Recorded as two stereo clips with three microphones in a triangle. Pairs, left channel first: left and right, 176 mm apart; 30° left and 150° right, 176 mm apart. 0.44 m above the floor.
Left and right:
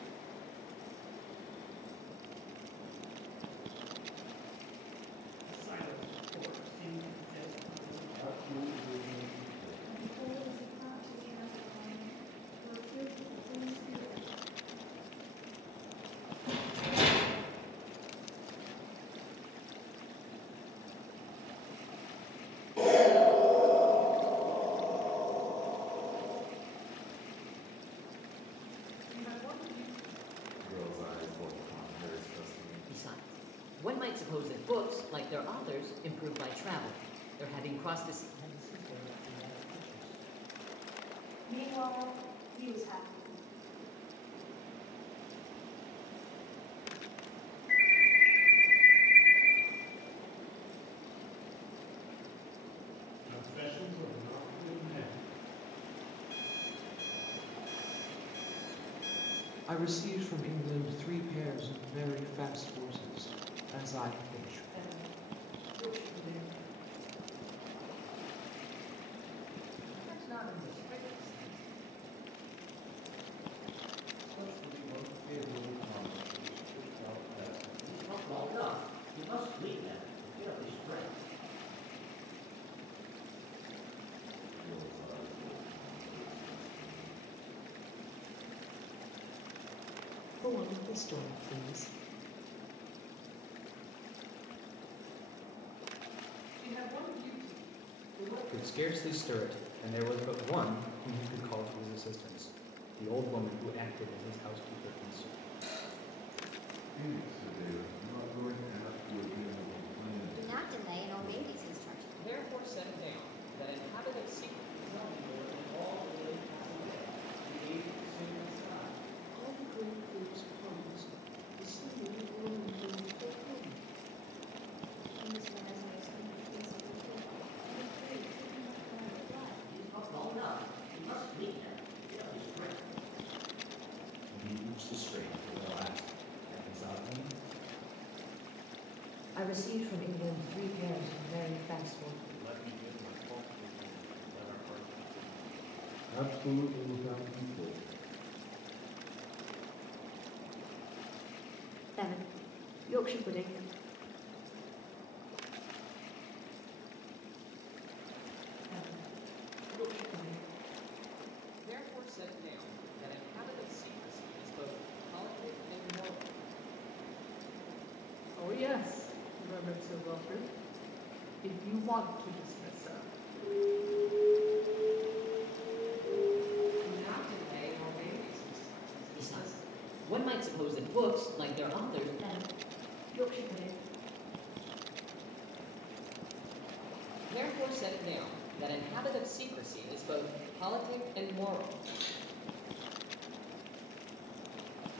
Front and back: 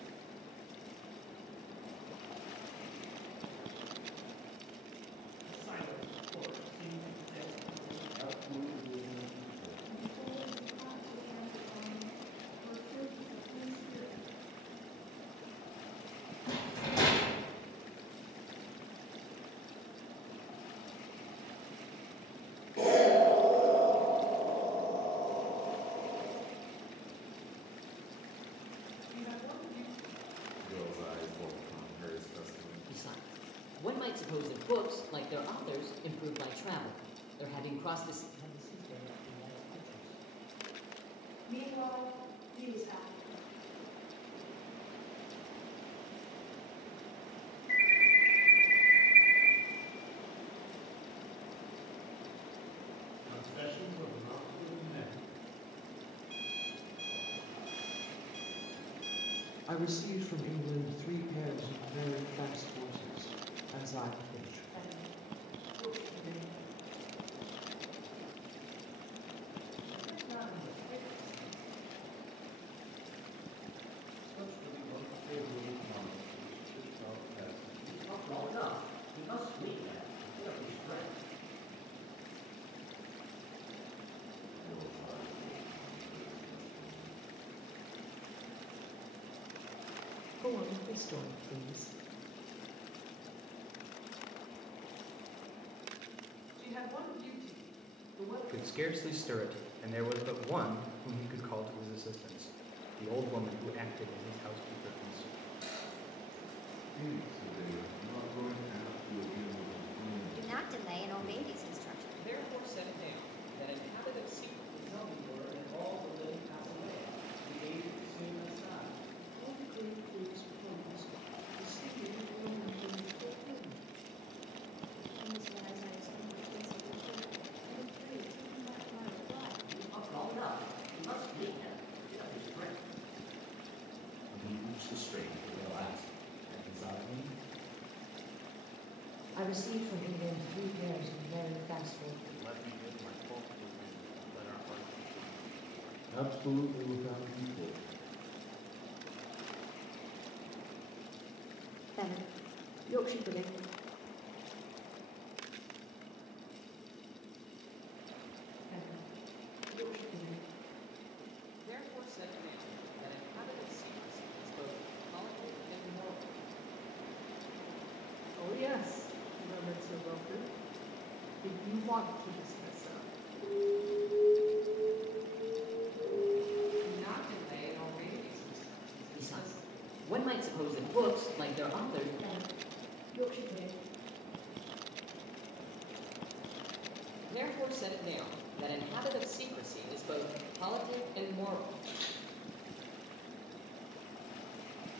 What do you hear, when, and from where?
5.4 s a man speaking: 65° right, 3.5 m
8.1 s a man speaking: 95° right, 2.5 m
9.9 s a woman speaking: 45° right, 3 m
16.5 s a rattle: 40° right, 2 m
22.8 s an explosion: 5° left, 3.5 m
29.1 s a woman speaking: 25° left, 2 m
30.6 s a man speaking: 70° right, 1.0 m
32.9 s a man speaking: 20° right, 1.1 m
38.3 s a man speaking: 80° left, 1.4 m
41.5 s a woman speaking: 25° left, 3 m
47.7 s an alarm: 5° left, 3 m
53.3 s a man speaking: 95° right, 3.5 m
56.3 s an alarm clock: 70° left, 1.4 m
59.7 s a woman speaking: straight ahead, 1.1 m
64.7 s a woman speaking: 40° right, 2.5 m
69.9 s a man speaking: straight ahead, 2.5 m
74.2 s a man speaking: 115° right, 2 m
77.8 s a man speaking: 40° right, 2.5 m
84.5 s a man speaking: 50° right, 2.5 m
90.4 s a woman speaking: 105° left, 1.0 m
96.6 s a woman speaking: 60° right, 3 m
98.5 s a man speaking: 130° left, 1.0 m
105.4 s a dropped coin: 35° right, 3.5 m
107.0 s a man speaking: 70° right, 3.5 m
110.3 s a woman speaking: 65° right, 0.8 m
112.2 s a man speaking: 35° left, 1.3 m
114.7 s a man speaking: 75° right, 1.6 m
119.1 s a woman speaking: 145° right, 1.2 m
125.2 s a woman speaking: 90° right, 1.4 m
129.7 s a man speaking: 50° right, 3.5 m
134.3 s a man speaking: 85° right, 1.7 m
139.3 s a woman speaking: 160° left, 1.5 m
142.3 s a man speaking: 75° right, 1.1 m
146.1 s a man speaking: 80° left, 1.0 m
152.0 s a woman speaking: 30° left, 0.7 m
158.7 s a woman speaking: 5° right, 3 m
161.6 s a man speaking: 120° right, 0.9 m
168.4 s a woman speaking: 160° left, 1.0 m
173.4 s an alarm: 55° right, 2.5 m
176.8 s a woman speaking: 55° right, 3.5 m
179.2 s a man speaking: 80° right, 1.4 m
182.2 s a woman speaking: 10° right, 3 m
187.3 s a man speaking: 125° right, 1.1 m
191.8 s a camera shutter: 70° right, 3.5 m